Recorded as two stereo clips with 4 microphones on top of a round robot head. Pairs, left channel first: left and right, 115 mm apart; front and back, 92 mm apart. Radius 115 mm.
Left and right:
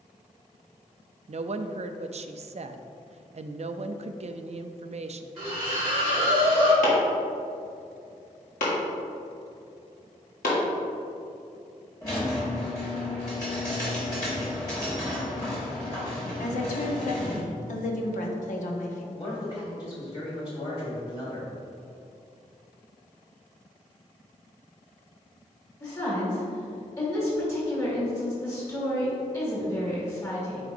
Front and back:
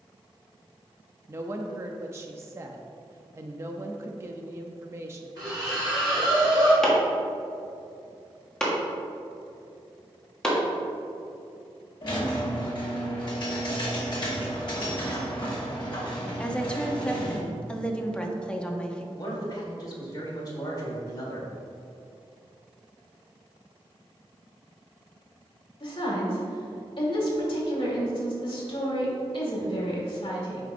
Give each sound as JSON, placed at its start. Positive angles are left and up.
{"t": 1.3, "sound": "a woman speaking", "azimuth_deg": -120, "distance_m": 0.5}
{"t": 5.4, "sound": "a splash", "azimuth_deg": -115, "distance_m": 1.7}
{"t": 6.8, "sound": "chopping", "azimuth_deg": 80, "distance_m": 1.7}
{"t": 12.0, "sound": "a squeak", "azimuth_deg": 20, "distance_m": 1.1}
{"t": 16.4, "sound": "a woman speaking", "azimuth_deg": 80, "distance_m": 0.9}
{"t": 19.1, "sound": "a man speaking", "azimuth_deg": 45, "distance_m": 1.9}
{"t": 25.8, "sound": "a woman speaking", "azimuth_deg": 25, "distance_m": 1.9}